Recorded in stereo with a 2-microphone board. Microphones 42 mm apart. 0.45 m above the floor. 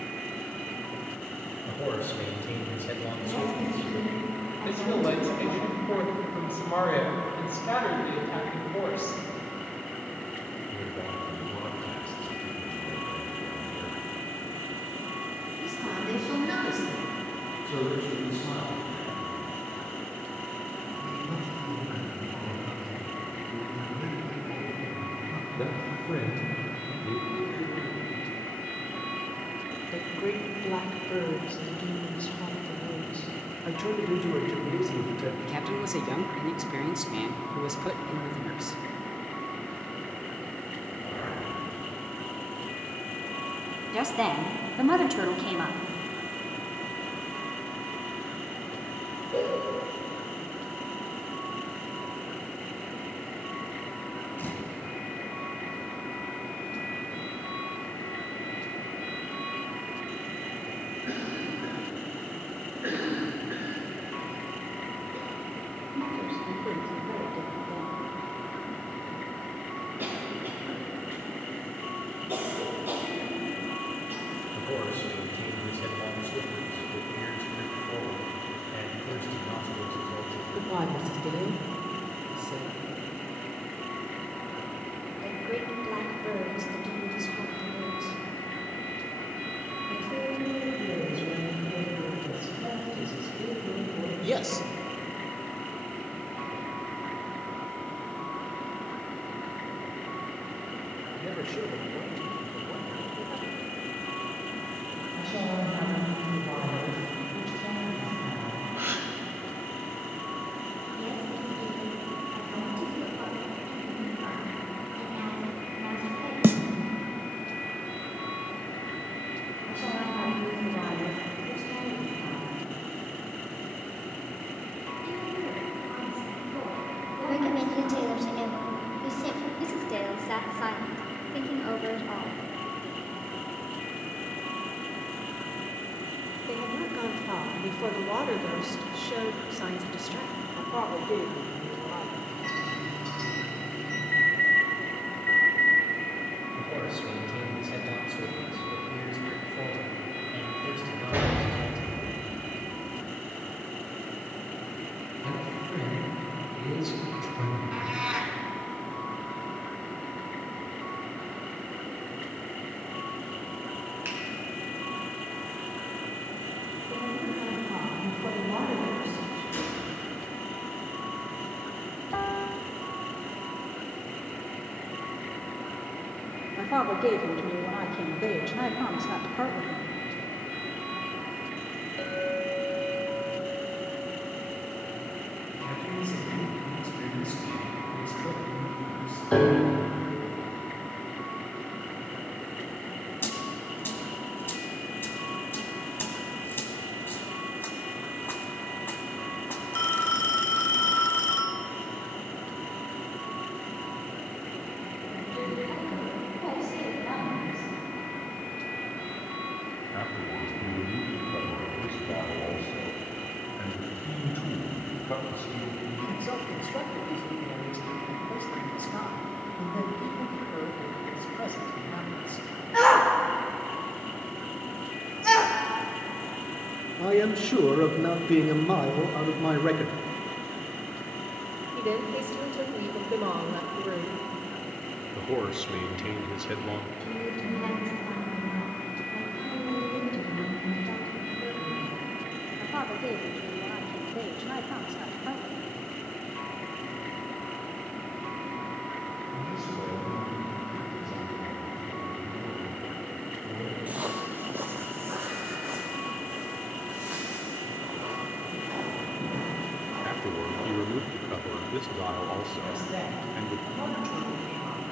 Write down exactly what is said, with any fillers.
The horse maintained its headlong swiftness. Its hill legs issued forth from Samaria and scattered the attacking force. He had walked through broadcasts of people's welfare throughout the area. This time they shall notice me. So Richard decided then. We must go back to our castle. We can make the call there. That, friend, it will be worth it. Like great black birds, the demons haunt the woods. I turned it into a gymnasium to... The captain was a young, inexperienced man who was put in with a nurse. Just then, the mother turtle came up. Goodbye, Missus Gilliam, he said. Like great black birds, the demons haunt the woods. Yes. I'm never sure what I'm going to do, but one night will happen. I shall learn how to use the wires, which stands now. Taylor to Emma, who sit, Missus Dale sat silent, thinking over it all. They had not gone far before the water ghost showed signs of distress. My father gave me when you arrived. The horse maintained its headlong swiftness, with ears pricked forward and thirsty nostrils exalted. That friend is trembling. My father gave him to me when I came of age, and I promised not to part with him. Captain was a young, inexperienced man who was put in with a nurse. Afterwards, he removed the cover of this bottle also, and with a keen tool, cut the steel pieces. Self-constructed these luminaries and placed them in the sky, and then beaten the earth with its present inhabitants. I am sure of not being a mile out of my reckoning. He then hastily took leave of them all and left the room. The horse maintained his headlong. My father gave him to me when I came of age, and I promised not to part with him. In this way, he could perfect his appetite Afterward, he removed the cover of this dial also, and with the mother turtle came up.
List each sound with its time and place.
1.6 s a man speaking: 55° left (ahead or behind), 2.5 m
3.2 s a woman speaking: 5° left (ahead or behind), 4.5 m
4.5 s a woman speaking: 55° left (ahead or behind), 2.5 m
10.7 s a man speaking: 35° left (ahead or behind), 1.3 m
15.6 s a woman speaking: 15° right (ahead or behind), 3 m
17.6 s a man speaking: 55° left (ahead or behind), 3.5 m
21.0 s a man speaking: 20° right (ahead or behind), 3.5 m
25.6 s a man speaking: 40° left (ahead or behind), 1.1 m
27.3 s a man speaking: 15° left (ahead or behind), 4 m
29.9 s a woman speaking: 35° left (ahead or behind), 1.4 m
33.6 s a man speaking: 10° right (ahead or behind), 1.8 m
35.4 s a man speaking: 15° right (ahead or behind), 0.8 m
40.9 s a whoosh: 60° left (ahead or behind), 1.8 m
43.9 s a woman speaking: 20° right (ahead or behind), 0.9 m
49.3 s a cowbell: 50° left (ahead or behind), 5 m
54.4 s a camera shutter: 55° left (ahead or behind), 1.2 m
61.0 s a cough: 70° right (ahead or behind), 6 m
66.0 s a woman speaking: 40° right (ahead or behind), 1.0 m
70.0 s a cough: 60° right (ahead or behind), 5 m
74.5 s a man speaking: 55° left (ahead or behind), 2.5 m
80.5 s a woman speaking: 25° right (ahead or behind), 1.4 m
85.2 s a woman speaking: 15° right (ahead or behind), 1.9 m
89.9 s a woman speaking: 40° right (ahead or behind), 3 m
94.2 s a man speaking: 5° left (ahead or behind), 0.7 m
101.1 s a man speaking: 15° left (ahead or behind), 1.1 m
105.2 s a woman speaking: centre (ahead or behind), 2.5 m
108.8 s a gasp: 70° right (ahead or behind), 1.4 m
110.9 s a woman speaking: 45° right (ahead or behind), 4 m
116.4 s a snare drum: 60° right (ahead or behind), 0.6 m
119.7 s a woman speaking: 55° left (ahead or behind), 2 m
125.0 s a woman speaking: 55° right (ahead or behind), 5 m
127.2 s a woman speaking: 5° right (ahead or behind), 2.5 m
129.6 s a woman speaking: 25° left (ahead or behind), 1.2 m
136.5 s a woman speaking: 5° right (ahead or behind), 1.3 m
140.6 s a woman speaking: 45° left (ahead or behind), 1.1 m
142.3 s a microwave: 20° left (ahead or behind), 5 m
144.1 s an alarm: 40° left (ahead or behind), 3 m
146.6 s a man speaking: 25° right (ahead or behind), 2.5 m
151.1 s a door slam: 60° right (ahead or behind), 6 m
155.2 s a man speaking: 10° right (ahead or behind), 4 m
157.7 s a cat meowing: 25° right (ahead or behind), 1.6 m
164.1 s a finger snap: 70° right (ahead or behind), 3 m
166.9 s a woman speaking: 70° right (ahead or behind), 4 m
169.5 s a gunshot: 80° left, 4.5 m
172.1 s a piano: 60° left (ahead or behind), 0.5 m
176.6 s a woman speaking: 5° left (ahead or behind), 0.9 m
182.0 s a clink: 70° left (ahead or behind), 2 m
185.5 s a man speaking: 35° left (ahead or behind), 4.5 m
189.3 s a piano: 25° left (ahead or behind), 4 m
193.2 s a dropped coin: 60° left (ahead or behind), 1.3 m
199.7 s a phone ringing: 60° left (ahead or behind), 0.5 m
205.1 s a woman speaking: 30° left (ahead or behind), 3.5 m
209.9 s a man speaking: 55° left (ahead or behind), 2 m
216.0 s a man speaking: 40° left (ahead or behind), 1.7 m
222.7 s a shout: 25° left (ahead or behind), 1.2 m
227.0 s a man speaking: 20° left (ahead or behind), 0.7 m
231.8 s a woman speaking: 60° right (ahead or behind), 1.3 m
235.1 s a man speaking: 20° right (ahead or behind), 0.7 m
237.0 s a woman speaking: 25° left (ahead or behind), 3.5 m
242.6 s a woman speaking: 20° right (ahead or behind), 0.7 m
249.3 s a man speaking: 10° right (ahead or behind), 2.5 m
253.9 s footsteps: 35° right (ahead or behind), 0.8 m; by 261.0 s 80° right, 7 m
260.0 s a man speaking: 20° right (ahead or behind), 0.7 m
262.6 s a woman speaking: 30° right (ahead or behind), 2.5 m